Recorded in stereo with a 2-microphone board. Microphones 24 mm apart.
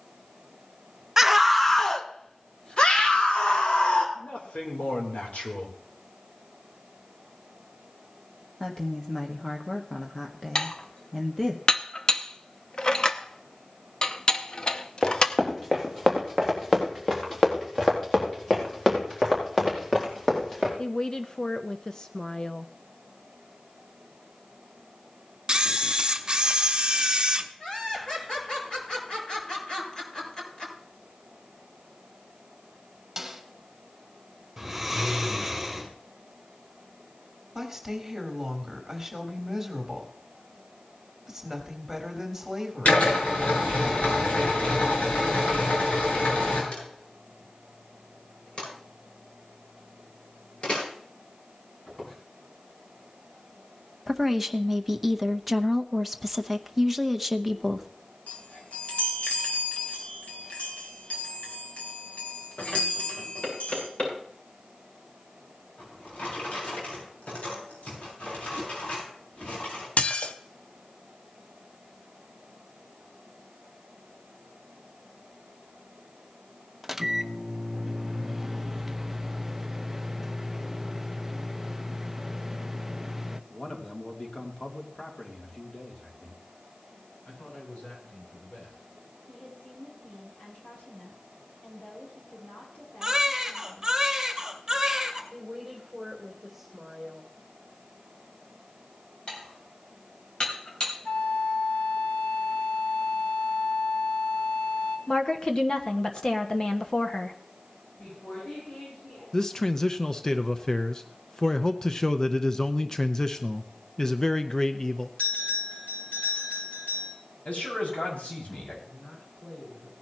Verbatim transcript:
Nothing more natural. Hunting is mighty hard work on a hot day, and this... He waited for it with a smile. If I stay here longer, I shall be miserable. It's nothing better than slavery. Preparation may be either general or specific. Usually it should be both. One of them will become public property in a few days, I think. I thought I was acting for the best. He had seen the scene and trashiness, and though he could not defend himself, he waited for it with a smile. Margaret could do nothing but stare at the man before her. This transitional state of affairs, for I hope to show that it is only transitional, is a very great evil. As sure as God sees me, I cannot play with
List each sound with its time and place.
1.2 s a scream: 15° right (ahead or behind), 1.0 m; by 4.0 s 55° left (ahead or behind), 3 m
4.2 s a man speaking: 80° left, 3 m
8.6 s a woman speaking: 25° left (ahead or behind), 1.3 m
10.6 s dishes clattering: 35° left (ahead or behind), 0.7 m
15.0 s running footsteps: 15° left (ahead or behind), 2.5 m
20.8 s a woman speaking: 30° left (ahead or behind), 0.6 m
25.5 s a camera shutter: 35° right (ahead or behind), 0.9 m
27.6 s laughter: 35° left (ahead or behind), 6.5 m
33.2 s a snare drum: 10° right (ahead or behind), 2.5 m
34.6 s snoring: 5° right (ahead or behind), 4.5 m
37.5 s a woman speaking: 10° right (ahead or behind), 3 m
42.9 s a drill: 85° left, 6 m
46.7 s a drawer: 45° left (ahead or behind), 8.5 m
51.9 s a squeak: 30° left (ahead or behind), 5 m
54.1 s a woman speaking: 5° right (ahead or behind), 0.7 m
58.3 s a chime: 85° left, 3 m
63.4 s knocking: 60° left (ahead or behind), 7 m
65.8 s a drawer: 70° left (ahead or behind), 6.5 m
70.0 s dishes clattering: 65° left (ahead or behind), 0.8 m
76.8 s a microwave: 15° right (ahead or behind), 0.5 m
83.5 s a man speaking: 35° left (ahead or behind), 2.5 m
87.2 s a man speaking: 85° left, 8 m
89.3 s a woman speaking: 75° left (ahead or behind), 7.5 m
93.0 s a baby crying: 20° right (ahead or behind), 2.0 m
95.3 s a woman speaking: 10° right (ahead or behind), 2.5 m
99.3 s dishes clattering: 40° left (ahead or behind), 3 m
101.0 s a flute: 70° left (ahead or behind), 1.6 m
105.1 s a woman speaking: 35° left (ahead or behind), 1.2 m
108.0 s a woman speaking: 75° left (ahead or behind), 9 m
109.3 s a man speaking: 20° left (ahead or behind), 0.7 m
115.2 s a bell: 85° left, 8.5 m
117.5 s a man speaking: 70° left (ahead or behind), 5.5 m
118.8 s a man speaking: 75° left (ahead or behind), 7.5 m